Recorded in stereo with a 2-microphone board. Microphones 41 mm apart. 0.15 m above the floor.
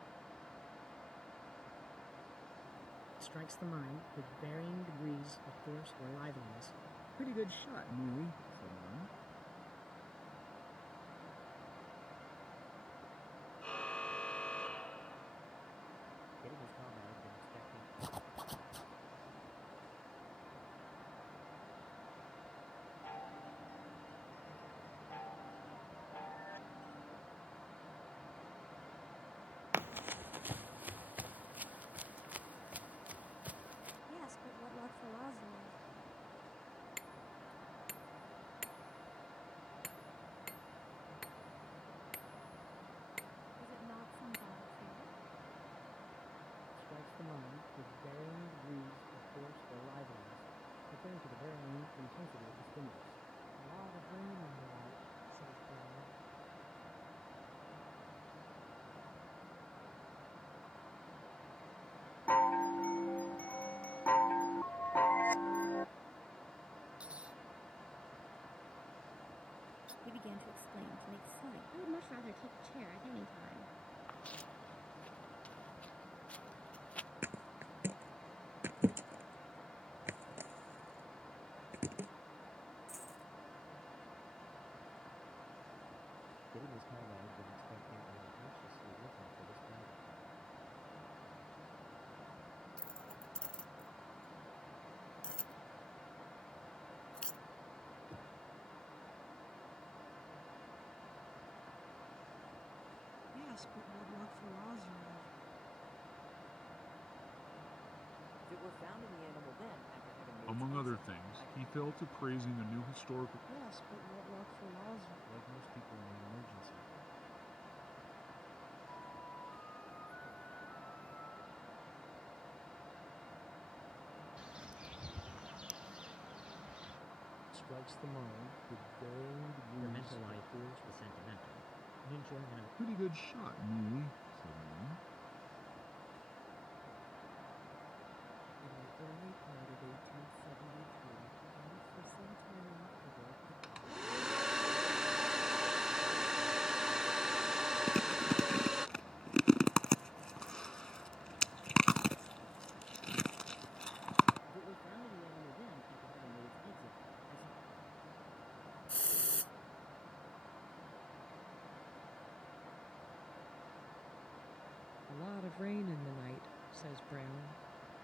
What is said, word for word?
Strikes the mind with varying degrees of force or liveliness. Pretty good shot, Nui, said one. Getting his comrade had been expecting. Yes, but what luck for Lazarus? Is it not some battlefield? Strikes the mind with varying degrees of force or liveliness, referring to the varying intensity of the stimulus. A lot of rain on the right, says Brian. He began to explain to make sense. I would much rather take a chair at any time. Getting his comrade had been expecting and anxiously looking for this battle. Yes, but what luck for Lazarus? If it were found in the animal den after having made among other things, he fell to praising a new historical. Yes, but what luck for Lazarus? Like most people in an emergency. Strikes the mind with varying degrees. The mental life force was sentimental. Ninja and a pretty good shot, Nui, said one. In the early part of eighteen seventy-three, and for some time afterward, it was found in the animal den after having made its exit. A lot of rain in the night, says Brown.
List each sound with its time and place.
3.2 s a man speaking: 20° left (ahead or behind)
7.2 s a man speaking: 50° left (ahead or behind)
13.6 s a car horn: 30° left (ahead or behind)
16.4 s a man speaking: 45° right (ahead or behind)
18.0 s a zipper: 5° left (ahead or behind)
23.0 s a chime: 60° left (ahead or behind)
29.7 s running footsteps: 70° right (ahead or behind); by 34.0 s 40° right (ahead or behind)
34.1 s a woman speaking: 5° left (ahead or behind)
37.0 s hammering: centre (ahead or behind)
43.6 s a woman speaking: 40° right (ahead or behind)
46.8 s a man speaking: 35° right (ahead or behind)
53.6 s a woman speaking: 70° right (ahead or behind)
62.3 s a chime: 50° left (ahead or behind)
67.0 s cutlery clinking: 25° right (ahead or behind)
70.0 s a woman speaking: 50° right (ahead or behind)
71.7 s a woman speaking: 20° right (ahead or behind)
74.1 s footsteps: 30° left (ahead or behind)
77.2 s a thud: 75° right (ahead or behind)
82.9 s a dropped coin: centre (ahead or behind)
86.5 s a man speaking: 35° right (ahead or behind)
92.8 s keys jangling: 25° left (ahead or behind)
98.1 s knocking: 45° right (ahead or behind)
103.3 s a woman speaking: 10° left (ahead or behind)
108.4 s a man speaking: 15° right (ahead or behind)
110.5 s a man speaking: 30° left (ahead or behind)
113.5 s a woman speaking: 15° left (ahead or behind)
115.3 s a man speaking: 30° left (ahead or behind)
118.9 s a flute: 40° left (ahead or behind)
124.4 s a bird: 25° right (ahead or behind)
127.5 s a man speaking: 10° left (ahead or behind)
129.8 s a man speaking: 30° left (ahead or behind)
132.8 s a man speaking: 10° left (ahead or behind)
138.6 s a woman speaking: 55° right (ahead or behind)
143.6 s a hair dryer: 15° right (ahead or behind)
147.9 s chewing: 20° left (ahead or behind)
154.5 s a man speaking: 45° left (ahead or behind)
158.9 s a hiss: 35° left (ahead or behind)
165.1 s a woman speaking: 25° left (ahead or behind)